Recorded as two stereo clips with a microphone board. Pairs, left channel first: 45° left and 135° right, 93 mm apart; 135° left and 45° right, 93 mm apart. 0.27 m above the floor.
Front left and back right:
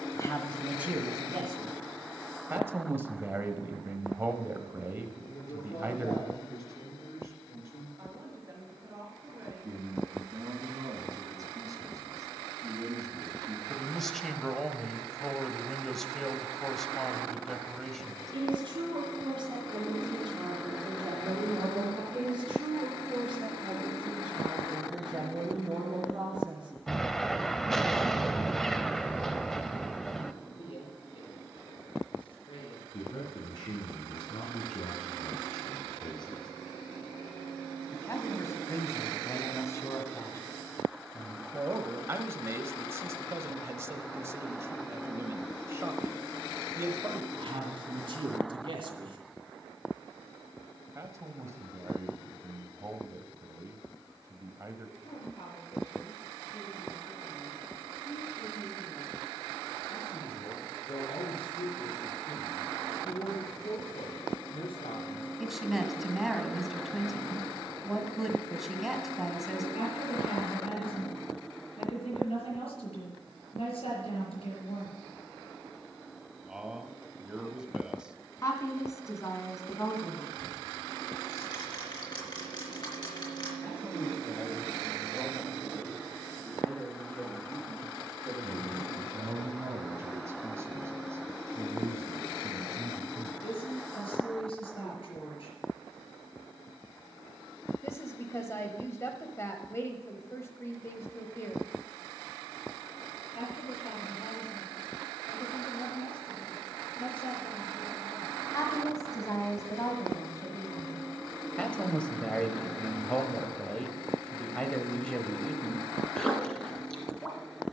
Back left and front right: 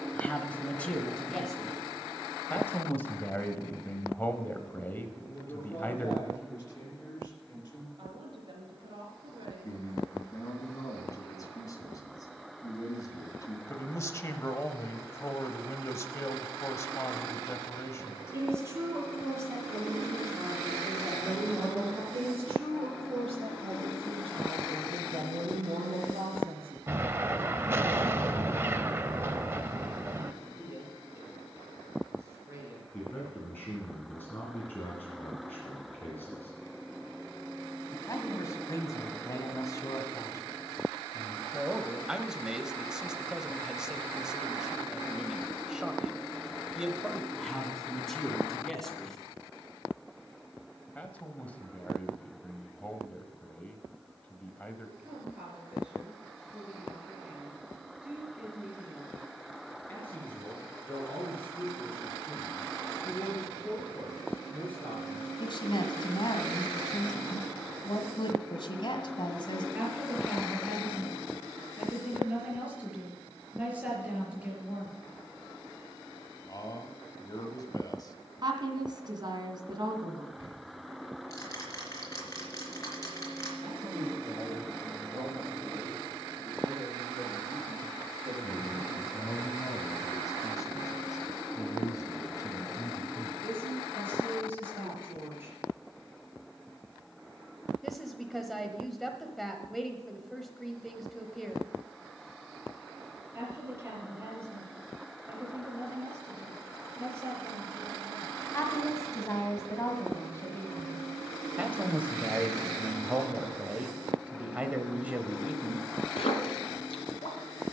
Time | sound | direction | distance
0.1 | a man speaking | 65° left | 1.3 m
2.5 | a man speaking | 175° right | 1.0 m
5.2 | a man speaking | 75° left | 5.5 m
8.0 | a woman speaking | 80° right | 4 m
9.6 | a man speaking | straight behind | 2.5 m
13.7 | a man speaking | 125° left | 1.0 m
18.3 | a woman speaking | 105° right | 3.5 m
22.1 | a woman speaking | 55° right | 3 m
26.9 | an explosion | 35° right | 0.6 m
30.4 | a man speaking | 20° left | 5 m
32.9 | a man speaking | 65° left | 2 m
37.9 | a man speaking | 95° left | 1.9 m
41.5 | a man speaking | 120° right | 1.0 m
47.4 | a man speaking | 140° right | 2 m
51.0 | a man speaking | 160° right | 1.0 m
55.0 | a woman speaking | 35° left | 4 m
59.9 | a man speaking | 65° left | 5 m
65.4 | a woman speaking | 135° left | 1.8 m
69.7 | a woman speaking | 30° left | 6 m
76.5 | a man speaking | 145° left | 1.3 m
78.4 | a woman speaking | 10° right | 2.0 m
80.3 | ticking | 80° left | 3.5 m
83.6 | a man speaking | 20° right | 4.5 m
88.4 | a man speaking | 175° left | 1.4 m
93.4 | a woman speaking | 25° left | 5 m
97.8 | a woman speaking | 50° left | 1.0 m
103.3 | a woman speaking | 20° left | 5.5 m
108.5 | a woman speaking | 85° left | 1.6 m
111.6 | a man speaking | 5° right | 1.1 m
116.2 | a splash | 125° left | 1.4 m